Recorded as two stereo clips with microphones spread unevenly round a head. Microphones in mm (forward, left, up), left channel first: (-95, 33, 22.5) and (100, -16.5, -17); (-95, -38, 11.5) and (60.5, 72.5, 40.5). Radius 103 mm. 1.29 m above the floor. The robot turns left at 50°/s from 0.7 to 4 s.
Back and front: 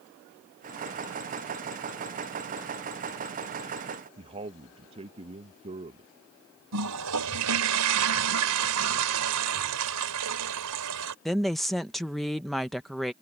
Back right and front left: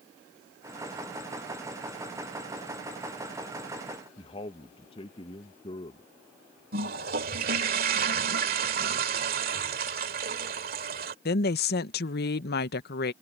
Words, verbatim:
He halted to take it in thoroughly. Then they sent to read my decoration.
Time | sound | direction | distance
4.2 | a man speaking | 80° right | ?
6.7 | a toilet flushing | 10° right | ?
11.2 | a woman speaking | 105° right | ?